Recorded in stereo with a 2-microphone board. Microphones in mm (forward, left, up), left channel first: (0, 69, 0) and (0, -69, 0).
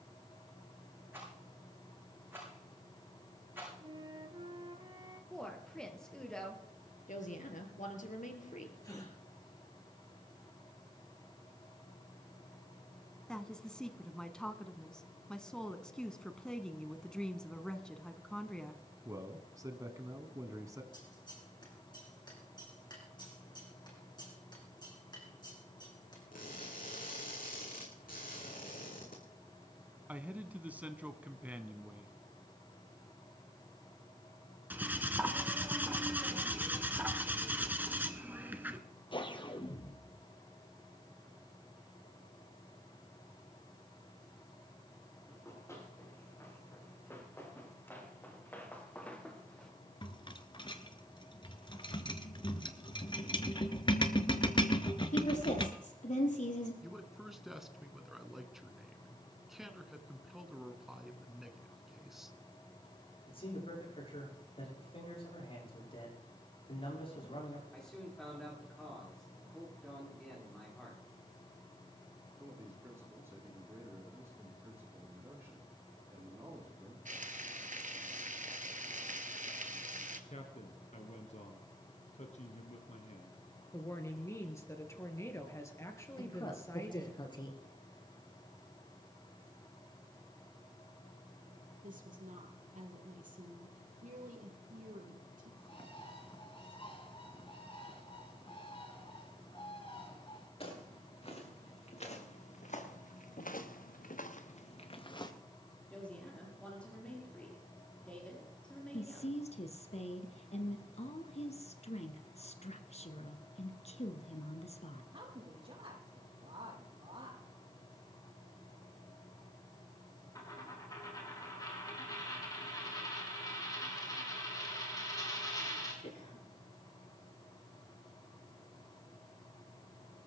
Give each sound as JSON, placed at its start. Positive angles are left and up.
{"t": 1.1, "sound": "a rattle", "side_deg": -15, "distance_m": 9.0}
{"t": 3.8, "sound": "a flute", "side_deg": -35, "distance_m": 1.3}
{"t": 5.3, "sound": "a woman speaking", "side_deg": 5, "distance_m": 3.5}
{"t": 7.1, "sound": "a woman speaking", "side_deg": 65, "distance_m": 3.0}
{"t": 8.8, "sound": "a gasp", "side_deg": 30, "distance_m": 5.5}
{"t": 13.3, "sound": "a woman speaking", "side_deg": 5, "distance_m": 1.1}
{"t": 19.1, "sound": "a man speaking", "side_deg": -25, "distance_m": 1.5}
{"t": 20.9, "sound": "scissors", "side_deg": 35, "distance_m": 5.0}
{"t": 26.3, "sound": "crushing", "side_deg": 85, "distance_m": 4.5}
{"t": 30.1, "sound": "a man speaking", "side_deg": -10, "distance_m": 1.1}
{"t": 34.7, "sound": "cutlery clinking", "side_deg": -15, "distance_m": 1.2}
{"t": 39.1, "sound": "a whoosh", "side_deg": 35, "distance_m": 1.3}
{"t": 45.3, "sound": "running footsteps", "side_deg": 20, "distance_m": 7.0}
{"t": 50.0, "sound": "a rattle", "side_deg": 35, "distance_m": 1.2}
{"t": 55.1, "sound": "a woman speaking", "side_deg": 65, "distance_m": 5.0}
{"t": 56.8, "sound": "a man speaking", "side_deg": 0, "distance_m": 1.6}
{"t": 63.3, "sound": "a man speaking", "side_deg": 45, "distance_m": 8.5}
{"t": 67.7, "sound": "a man speaking", "side_deg": 5, "distance_m": 9.5}
{"t": 72.4, "sound": "a man speaking", "side_deg": -20, "distance_m": 7.5}
{"t": 77.0, "sound": "frying", "side_deg": -70, "distance_m": 1.4}
{"t": 80.3, "sound": "a man speaking", "side_deg": 55, "distance_m": 2.0}
{"t": 83.7, "sound": "a woman speaking", "side_deg": 20, "distance_m": 3.0}
{"t": 86.2, "sound": "a woman speaking", "side_deg": 35, "distance_m": 3.0}
{"t": 91.8, "sound": "a woman speaking", "side_deg": -75, "distance_m": 4.0}
{"t": 95.6, "sound": "a bird", "side_deg": 40, "distance_m": 2.0}
{"t": 100.6, "sound": "footsteps", "side_deg": 45, "distance_m": 5.5}
{"t": 105.9, "sound": "a woman speaking", "side_deg": 10, "distance_m": 5.5}
{"t": 108.9, "sound": "a woman speaking", "side_deg": 50, "distance_m": 1.7}
{"t": 115.1, "sound": "a woman speaking", "side_deg": -40, "distance_m": 6.5}
{"t": 120.3, "sound": "a dropped coin", "side_deg": 25, "distance_m": 5.0}
{"t": 126.0, "sound": "a cough", "side_deg": 55, "distance_m": 8.0}